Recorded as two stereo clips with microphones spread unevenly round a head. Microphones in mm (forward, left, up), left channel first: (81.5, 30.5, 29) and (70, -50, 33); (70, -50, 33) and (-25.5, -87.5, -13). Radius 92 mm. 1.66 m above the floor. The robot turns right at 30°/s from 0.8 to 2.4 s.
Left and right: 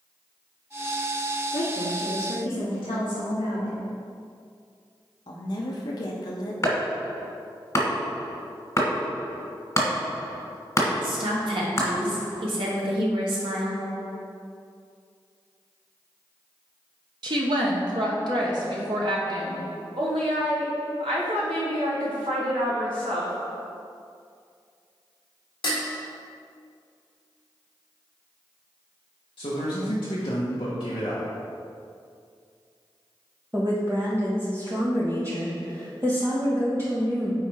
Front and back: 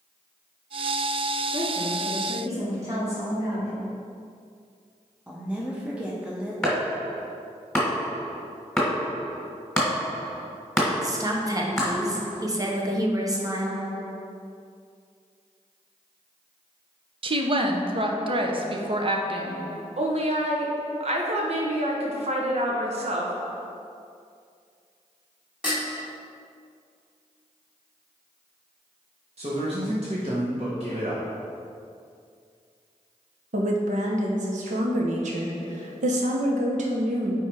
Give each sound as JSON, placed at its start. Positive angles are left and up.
{"t": 1.5, "sound": "a woman speaking", "azimuth_deg": 100, "distance_m": 1.4}
{"t": 5.3, "sound": "a woman speaking", "azimuth_deg": 95, "distance_m": 0.6}
{"t": 6.6, "sound": "chopping", "azimuth_deg": 60, "distance_m": 1.7}
{"t": 11.0, "sound": "a woman speaking", "azimuth_deg": -105, "distance_m": 1.3}
{"t": 17.2, "sound": "a woman speaking", "azimuth_deg": -115, "distance_m": 0.8}
{"t": 20.0, "sound": "a woman speaking", "azimuth_deg": -140, "distance_m": 1.2}
{"t": 25.6, "sound": "dishes clattering", "azimuth_deg": 105, "distance_m": 1.6}
{"t": 29.4, "sound": "a man speaking", "azimuth_deg": 135, "distance_m": 1.2}
{"t": 33.5, "sound": "a woman speaking", "azimuth_deg": -170, "distance_m": 0.9}